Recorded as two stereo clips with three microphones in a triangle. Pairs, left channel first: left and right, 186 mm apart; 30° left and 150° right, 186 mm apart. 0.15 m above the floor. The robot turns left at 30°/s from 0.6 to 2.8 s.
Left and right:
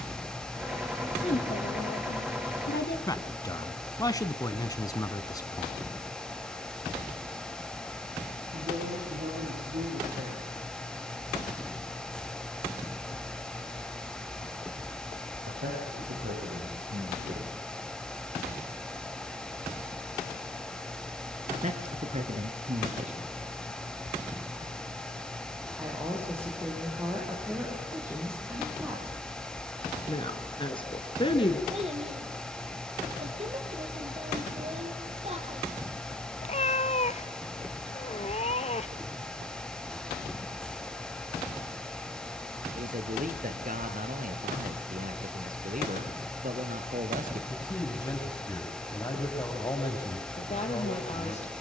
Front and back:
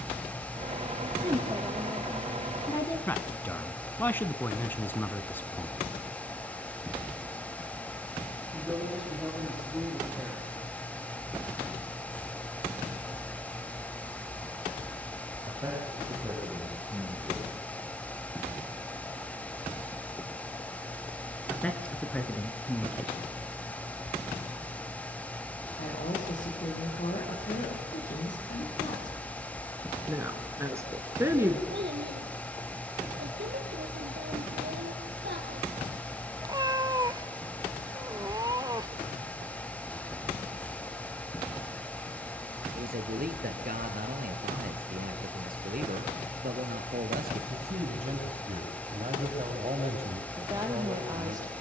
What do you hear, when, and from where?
1.2 s a woman speaking: 145° left, 4.5 m; by 3.0 s 95° left, 4.5 m
3.1 s a man speaking: 85° left, 1.0 m
8.5 s a man speaking: 60° right, 7.5 m
15.5 s a man speaking: 75° right, 9 m
21.5 s a man speaking: 55° right, 2.0 m
25.8 s a woman speaking: 15° right, 6 m
30.1 s a woman speaking: 140° left, 2 m
31.7 s a child speaking: 145° right, 4 m
36.4 s a cat meowing: 145° left, 0.6 m
42.8 s a man speaking: 125° right, 2.5 m
47.5 s a man speaking: 155° left, 6 m
50.4 s a woman speaking: 140° left, 5 m